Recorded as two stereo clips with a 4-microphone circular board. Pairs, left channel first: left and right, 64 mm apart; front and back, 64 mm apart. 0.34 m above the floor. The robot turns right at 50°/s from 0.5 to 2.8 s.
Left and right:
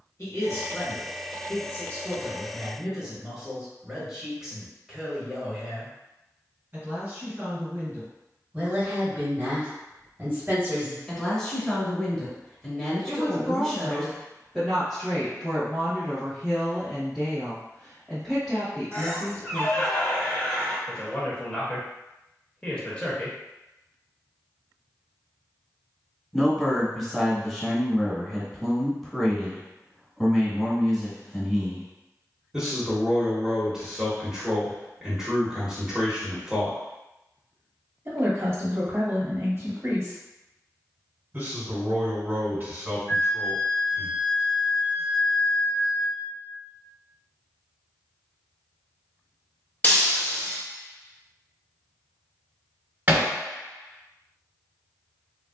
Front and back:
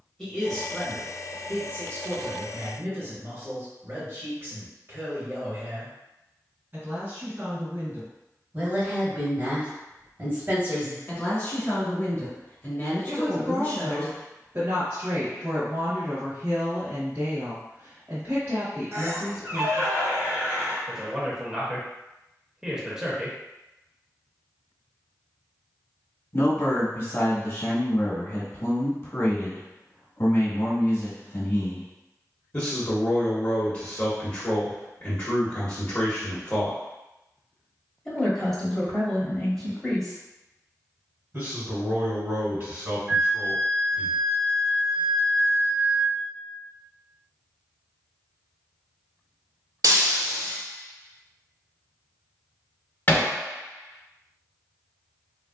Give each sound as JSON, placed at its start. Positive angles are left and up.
{"t": 0.2, "sound": "a man speaking", "azimuth_deg": 80, "distance_m": 1.5}
{"t": 6.7, "sound": "a woman speaking", "azimuth_deg": -140, "distance_m": 1.9}
{"t": 8.5, "sound": "a woman speaking", "azimuth_deg": -140, "distance_m": 1.9}
{"t": 11.1, "sound": "a woman speaking", "azimuth_deg": 15, "distance_m": 1.3}
{"t": 13.1, "sound": "a woman speaking", "azimuth_deg": -175, "distance_m": 1.1}
{"t": 18.9, "sound": "a squeak", "azimuth_deg": 155, "distance_m": 1.6}
{"t": 20.9, "sound": "a man speaking", "azimuth_deg": 125, "distance_m": 0.9}
{"t": 26.3, "sound": "a man speaking", "azimuth_deg": 0, "distance_m": 1.1}
{"t": 32.5, "sound": "a man speaking", "azimuth_deg": -30, "distance_m": 0.9}
{"t": 38.0, "sound": "a woman speaking", "azimuth_deg": -85, "distance_m": 1.3}
{"t": 41.3, "sound": "a man speaking", "azimuth_deg": -140, "distance_m": 1.6}
{"t": 43.1, "sound": "a flute", "azimuth_deg": 170, "distance_m": 1.5}
{"t": 49.8, "sound": "breaking glass", "azimuth_deg": 155, "distance_m": 1.2}
{"t": 53.1, "sound": "hammering", "azimuth_deg": -45, "distance_m": 1.4}